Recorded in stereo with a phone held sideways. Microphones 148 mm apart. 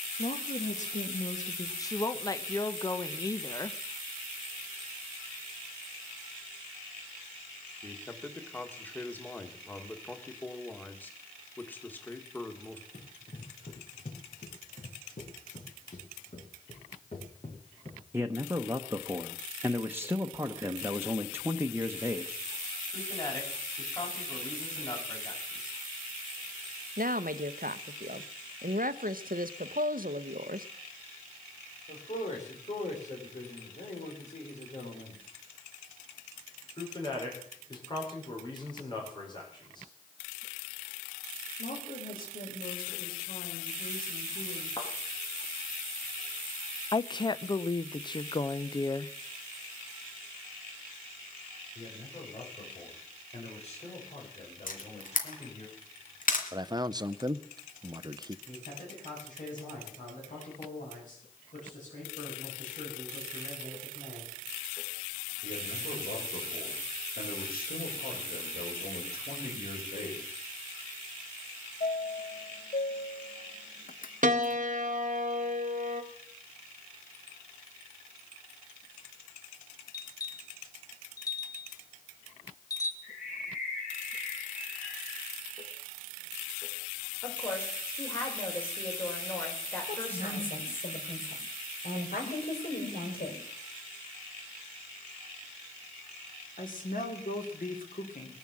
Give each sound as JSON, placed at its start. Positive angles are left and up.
{"t": 0.2, "sound": "a woman speaking", "side_deg": 55, "distance_m": 1.8}
{"t": 1.8, "sound": "a woman speaking", "side_deg": 25, "distance_m": 0.8}
{"t": 7.8, "sound": "a man speaking", "side_deg": 15, "distance_m": 1.7}
{"t": 12.9, "sound": "running footsteps", "side_deg": 70, "distance_m": 4.5}
{"t": 18.1, "sound": "a man speaking", "side_deg": -15, "distance_m": 0.8}
{"t": 22.9, "sound": "a man speaking", "side_deg": 25, "distance_m": 6.0}
{"t": 27.0, "sound": "a woman speaking", "side_deg": -70, "distance_m": 0.7}
{"t": 31.9, "sound": "a man speaking", "side_deg": 55, "distance_m": 5.0}
{"t": 36.8, "sound": "a man speaking", "side_deg": 30, "distance_m": 4.5}
{"t": 41.6, "sound": "a woman speaking", "side_deg": 80, "distance_m": 5.5}
{"t": 44.8, "sound": "a thud", "side_deg": 30, "distance_m": 6.0}
{"t": 46.9, "sound": "a woman speaking", "side_deg": 30, "distance_m": 0.6}
{"t": 51.8, "sound": "a man speaking", "side_deg": 45, "distance_m": 6.0}
{"t": 54.7, "sound": "a camera shutter", "side_deg": 70, "distance_m": 2.5}
{"t": 56.5, "sound": "a man speaking", "side_deg": -30, "distance_m": 0.6}
{"t": 58.5, "sound": "a man speaking", "side_deg": 60, "distance_m": 7.5}
{"t": 65.4, "sound": "a man speaking", "side_deg": 75, "distance_m": 5.5}
{"t": 71.8, "sound": "a chime", "side_deg": 70, "distance_m": 0.6}
{"t": 74.2, "sound": "a piano", "side_deg": -60, "distance_m": 1.5}
{"t": 79.9, "sound": "a bell", "side_deg": 25, "distance_m": 1.7}
{"t": 83.0, "sound": "a bird", "side_deg": 55, "distance_m": 8.0}
{"t": 87.2, "sound": "a woman speaking", "side_deg": 15, "distance_m": 4.5}
{"t": 89.9, "sound": "a woman speaking", "side_deg": 85, "distance_m": 4.5}
{"t": 96.6, "sound": "a man speaking", "side_deg": 70, "distance_m": 3.0}